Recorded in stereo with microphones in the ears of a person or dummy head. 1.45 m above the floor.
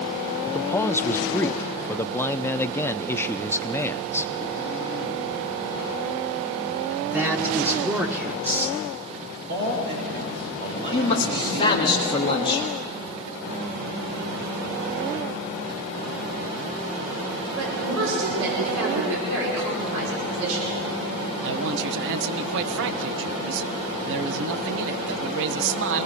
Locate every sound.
0.5 s a man speaking: 15° left (ahead or behind), 0.6 m
7.0 s a man speaking: 15° right (ahead or behind), 1.4 m
9.5 s a man speaking: 50° right (ahead or behind), 4.5 m
10.9 s a man speaking: 25° left (ahead or behind), 1.9 m
17.6 s a woman speaking: 80° right, 5.5 m
21.4 s a man speaking: 65° right (ahead or behind), 1.0 m